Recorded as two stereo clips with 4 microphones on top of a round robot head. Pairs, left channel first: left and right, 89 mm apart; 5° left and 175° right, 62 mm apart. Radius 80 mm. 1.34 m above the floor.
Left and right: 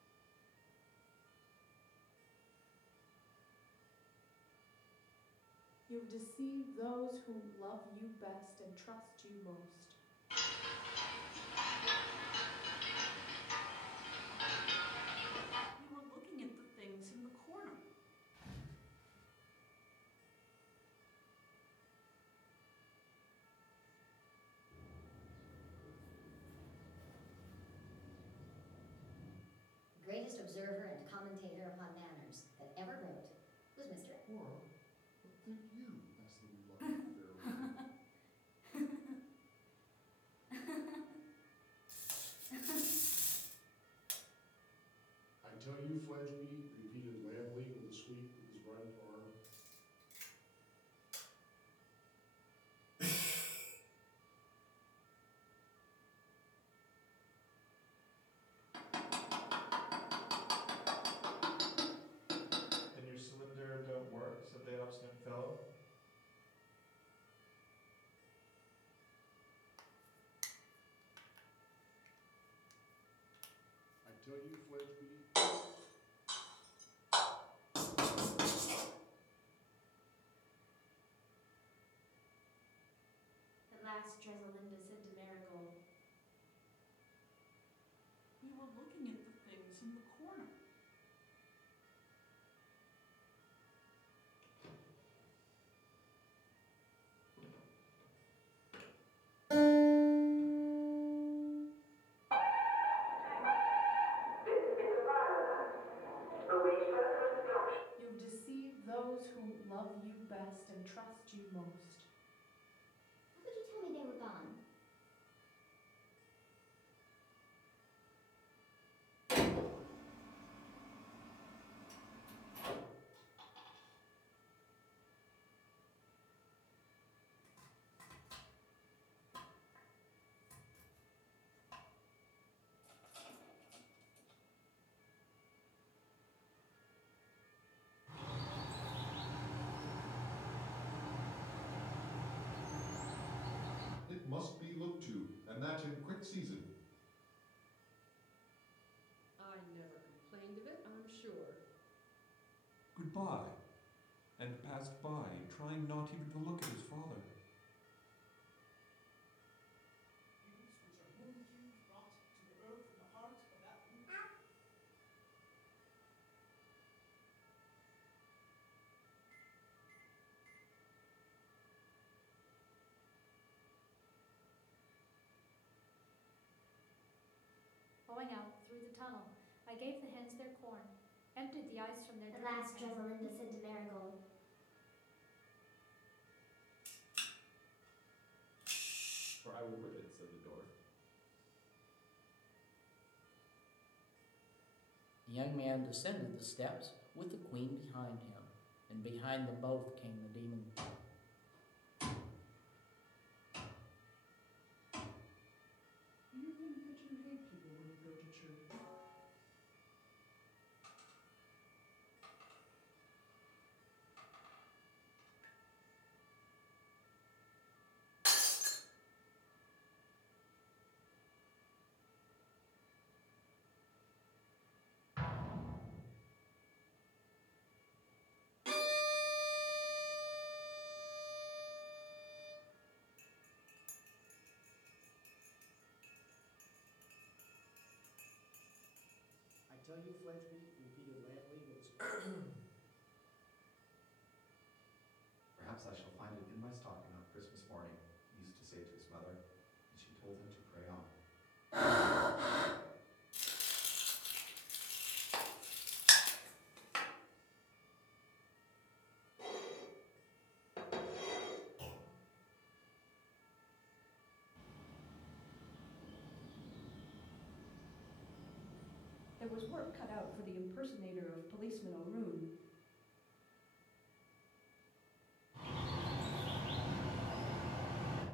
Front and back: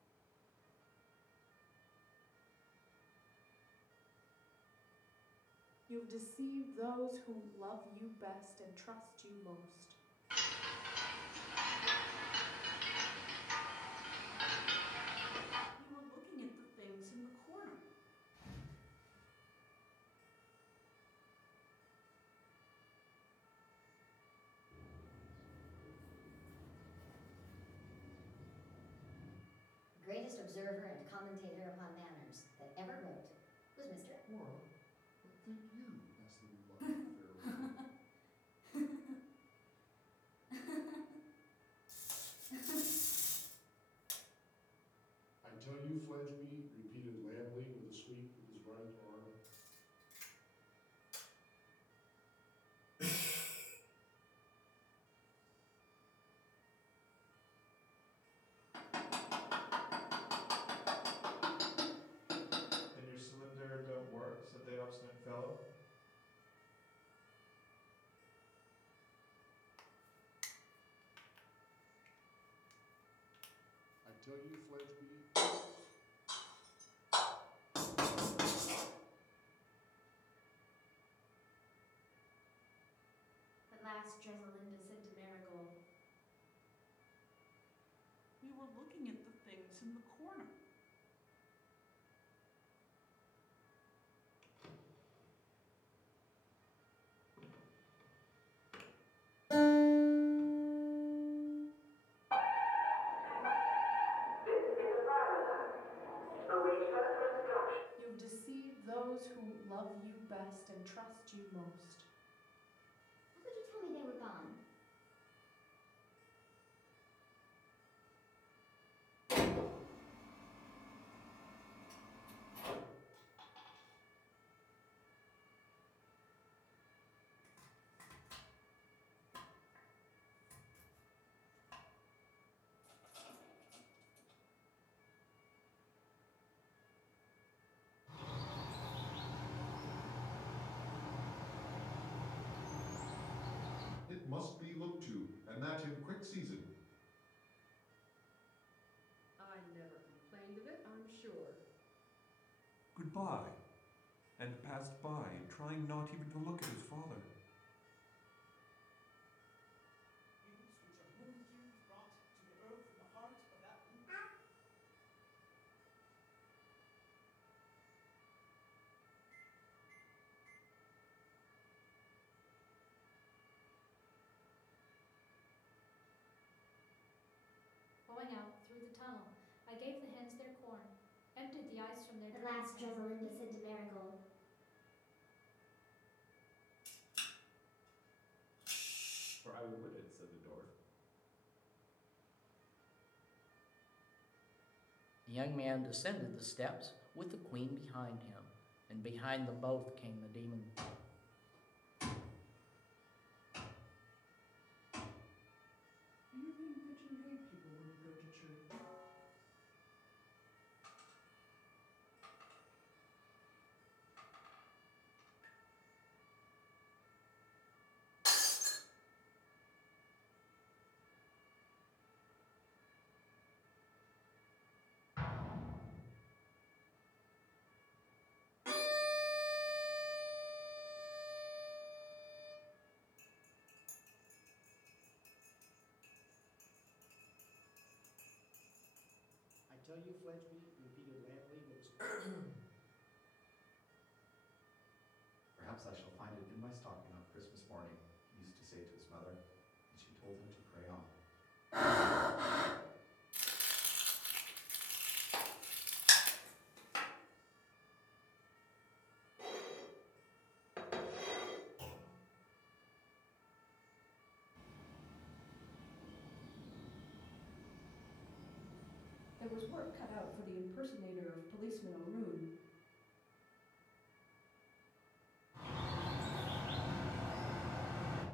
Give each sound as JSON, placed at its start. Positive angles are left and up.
{"t": 5.9, "sound": "a woman speaking", "azimuth_deg": 145, "distance_m": 0.6}
{"t": 10.3, "sound": "a chime", "azimuth_deg": 120, "distance_m": 1.1}
{"t": 15.8, "sound": "a woman speaking", "azimuth_deg": -5, "distance_m": 1.0}
{"t": 18.3, "sound": "a thud", "azimuth_deg": 0, "distance_m": 0.9}
{"t": 24.7, "sound": "footsteps", "azimuth_deg": -165, "distance_m": 1.7}
{"t": 29.9, "sound": "a woman speaking", "azimuth_deg": -55, "distance_m": 1.4}
{"t": 34.3, "sound": "a man speaking", "azimuth_deg": -115, "distance_m": 0.8}
{"t": 36.8, "sound": "laughter", "azimuth_deg": 15, "distance_m": 0.7}
{"t": 41.9, "sound": "tape being pulled", "azimuth_deg": -15, "distance_m": 1.2}
{"t": 45.4, "sound": "a man speaking", "azimuth_deg": -50, "distance_m": 1.7}
{"t": 49.4, "sound": "a camera shutter", "azimuth_deg": -35, "distance_m": 2.0}
{"t": 53.0, "sound": "breathing", "azimuth_deg": -60, "distance_m": 1.7}
{"t": 58.7, "sound": "hammering", "azimuth_deg": -55, "distance_m": 0.8}
{"t": 62.9, "sound": "a man speaking", "azimuth_deg": -15, "distance_m": 1.1}
{"t": 69.8, "sound": "a crack", "azimuth_deg": -65, "distance_m": 0.6}
{"t": 74.0, "sound": "a man speaking", "azimuth_deg": 165, "distance_m": 0.5}
{"t": 75.3, "sound": "hammering", "azimuth_deg": -30, "distance_m": 1.8}
{"t": 77.8, "sound": "writing", "azimuth_deg": -80, "distance_m": 1.5}
{"t": 83.7, "sound": "a woman speaking", "azimuth_deg": -90, "distance_m": 1.2}
{"t": 88.4, "sound": "a woman speaking", "azimuth_deg": 80, "distance_m": 0.6}
{"t": 94.4, "sound": "a drawer", "azimuth_deg": 90, "distance_m": 0.8}
{"t": 99.5, "sound": "a guitar", "azimuth_deg": -45, "distance_m": 1.2}
{"t": 102.3, "sound": "a fire alarm", "azimuth_deg": -55, "distance_m": 1.9}
{"t": 108.0, "sound": "a woman speaking", "azimuth_deg": 165, "distance_m": 0.8}
{"t": 113.3, "sound": "a woman speaking", "azimuth_deg": -120, "distance_m": 0.7}
{"t": 119.3, "sound": "a door slam", "azimuth_deg": -35, "distance_m": 2.0}
{"t": 123.1, "sound": "a dropped coin", "azimuth_deg": -80, "distance_m": 1.5}
{"t": 127.4, "sound": "chopping", "azimuth_deg": -125, "distance_m": 0.7}
{"t": 132.8, "sound": "a rattle", "azimuth_deg": -60, "distance_m": 2.0}
{"t": 138.1, "sound": "a bird", "azimuth_deg": -25, "distance_m": 0.7}
{"t": 144.1, "sound": "a man speaking", "azimuth_deg": -120, "distance_m": 1.1}
{"t": 149.4, "sound": "a woman speaking", "azimuth_deg": -110, "distance_m": 0.6}
{"t": 153.0, "sound": "a man speaking", "azimuth_deg": 55, "distance_m": 0.5}
{"t": 156.6, "sound": "breaking glass", "azimuth_deg": -30, "distance_m": 2.0}
{"t": 160.4, "sound": "a man speaking", "azimuth_deg": -55, "distance_m": 1.8}
{"t": 164.1, "sound": "a child speaking", "azimuth_deg": -60, "distance_m": 0.9}
{"t": 169.3, "sound": "a microwave", "azimuth_deg": -70, "distance_m": 0.9}
{"t": 178.1, "sound": "a woman speaking", "azimuth_deg": -25, "distance_m": 0.7}
{"t": 182.3, "sound": "a woman speaking", "azimuth_deg": -20, "distance_m": 1.5}
{"t": 186.8, "sound": "a camera shutter", "azimuth_deg": -25, "distance_m": 1.1}
{"t": 189.4, "sound": "a man speaking", "azimuth_deg": -130, "distance_m": 0.8}
{"t": 195.3, "sound": "a man speaking", "azimuth_deg": 80, "distance_m": 0.5}
{"t": 200.8, "sound": "an alarm clock", "azimuth_deg": -65, "distance_m": 1.7}
{"t": 206.3, "sound": "a woman speaking", "azimuth_deg": -110, "distance_m": 1.0}
{"t": 208.7, "sound": "a snare drum", "azimuth_deg": -50, "distance_m": 1.1}
{"t": 210.8, "sound": "a dropped coin", "azimuth_deg": -100, "distance_m": 1.2}
{"t": 215.4, "sound": "tapping", "azimuth_deg": -35, "distance_m": 1.1}
{"t": 218.2, "sound": "breaking glass", "azimuth_deg": -25, "distance_m": 0.6}
{"t": 225.2, "sound": "an explosion", "azimuth_deg": -40, "distance_m": 1.8}
{"t": 228.7, "sound": "a violin", "azimuth_deg": -115, "distance_m": 0.6}
{"t": 233.2, "sound": "cutlery clinking", "azimuth_deg": -20, "distance_m": 0.5}
{"t": 239.7, "sound": "a man speaking", "azimuth_deg": -120, "distance_m": 0.6}
{"t": 242.0, "sound": "throat clearing", "azimuth_deg": -5, "distance_m": 0.9}
{"t": 245.6, "sound": "a man speaking", "azimuth_deg": -65, "distance_m": 2.0}
{"t": 251.7, "sound": "breathing", "azimuth_deg": -85, "distance_m": 1.2}
{"t": 253.3, "sound": "chopping", "azimuth_deg": 115, "distance_m": 0.5}
{"t": 255.3, "sound": "a crack", "azimuth_deg": -10, "distance_m": 0.8}
{"t": 259.4, "sound": "dishes clattering", "azimuth_deg": 135, "distance_m": 0.7}
{"t": 261.8, "sound": "a clunk", "azimuth_deg": 180, "distance_m": 1.2}
{"t": 264.6, "sound": "a bird", "azimuth_deg": -165, "distance_m": 1.0}
{"t": 269.4, "sound": "a woman speaking", "azimuth_deg": 10, "distance_m": 0.6}
{"t": 275.5, "sound": "a bird", "azimuth_deg": -110, "distance_m": 0.7}